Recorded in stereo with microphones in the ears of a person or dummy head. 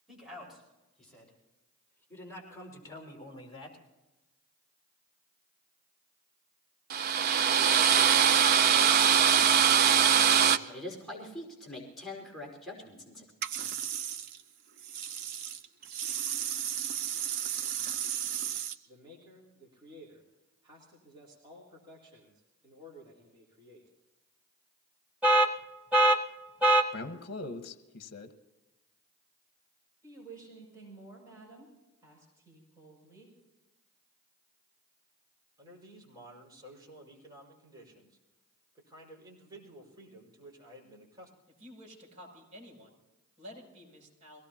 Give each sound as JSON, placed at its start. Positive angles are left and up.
{"t": 0.1, "sound": "a man speaking", "side_deg": 5, "distance_m": 5.0}
{"t": 6.9, "sound": "a hair dryer", "side_deg": -50, "distance_m": 0.6}
{"t": 10.7, "sound": "a man speaking", "side_deg": 10, "distance_m": 4.5}
{"t": 13.4, "sound": "a running tap", "side_deg": -50, "distance_m": 0.7}
{"t": 18.9, "sound": "a man speaking", "side_deg": -20, "distance_m": 3.5}
{"t": 25.2, "sound": "an alarm", "side_deg": -10, "distance_m": 0.9}
{"t": 26.9, "sound": "a man speaking", "side_deg": 60, "distance_m": 1.2}
{"t": 30.0, "sound": "a woman speaking", "side_deg": -10, "distance_m": 6.5}
{"t": 35.6, "sound": "a man speaking", "side_deg": -15, "distance_m": 5.0}
{"t": 41.5, "sound": "a woman speaking", "side_deg": -35, "distance_m": 7.5}